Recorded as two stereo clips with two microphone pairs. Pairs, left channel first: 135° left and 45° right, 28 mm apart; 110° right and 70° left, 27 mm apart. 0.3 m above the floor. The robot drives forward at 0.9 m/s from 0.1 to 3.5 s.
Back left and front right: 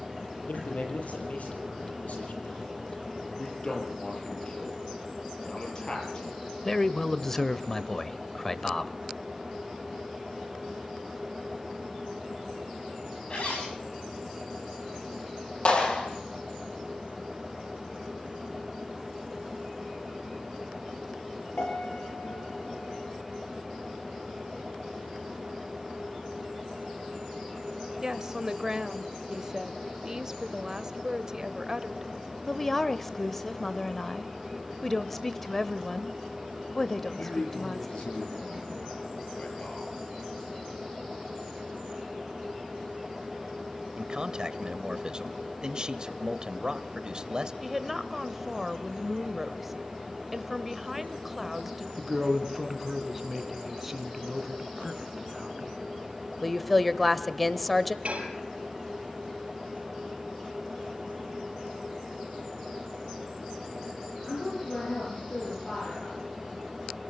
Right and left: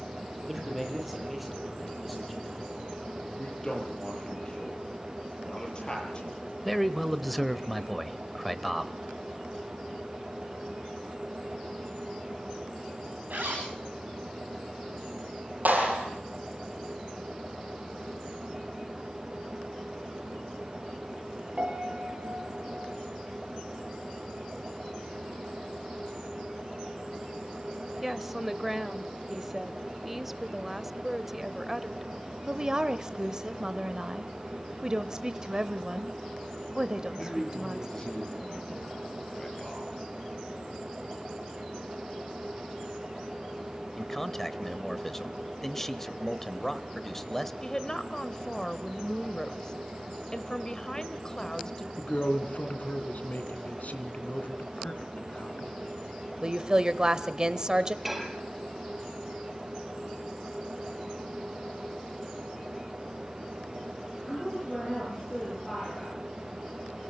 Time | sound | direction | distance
0.5 | a man speaking | 155° left | 7.5 m
3.4 | a man speaking | 165° right | 8 m
6.7 | a man speaking | 165° left | 1.0 m
13.3 | a zipper | 90° left | 10 m
15.7 | a clap | 90° left | 8 m
21.6 | a piano | 125° left | 7.5 m
28.0 | a woman speaking | 5° right | 1.0 m
32.5 | a woman speaking | 85° left | 0.9 m
37.2 | a man speaking | 175° left | 7.5 m
44.0 | a man speaking | 45° right | 1.2 m
47.6 | a woman speaking | 125° right | 1.4 m
52.0 | a man speaking | 125° right | 2.5 m
56.4 | a woman speaking | 60° left | 0.9 m
58.0 | dishes clattering | 10° right | 5.5 m
64.2 | a woman speaking | straight behind | 7 m